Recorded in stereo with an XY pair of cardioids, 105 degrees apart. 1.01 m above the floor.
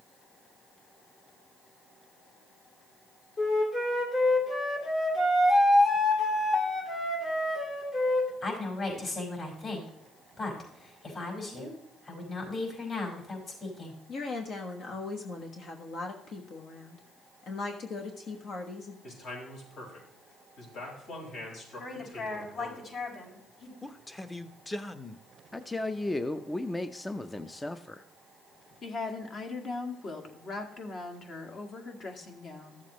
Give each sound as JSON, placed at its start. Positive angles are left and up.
{"t": 3.4, "sound": "a flute", "azimuth_deg": 50, "distance_m": 3.0}
{"t": 8.4, "sound": "a woman speaking", "azimuth_deg": 45, "distance_m": 5.5}
{"t": 14.1, "sound": "a woman speaking", "azimuth_deg": 65, "distance_m": 1.3}
{"t": 19.0, "sound": "a man speaking", "azimuth_deg": 70, "distance_m": 5.5}
{"t": 21.8, "sound": "a woman speaking", "azimuth_deg": 70, "distance_m": 6.5}
{"t": 23.8, "sound": "a man speaking", "azimuth_deg": 15, "distance_m": 0.8}
{"t": 25.5, "sound": "a woman speaking", "azimuth_deg": 15, "distance_m": 0.5}
{"t": 28.8, "sound": "a woman speaking", "azimuth_deg": 50, "distance_m": 1.9}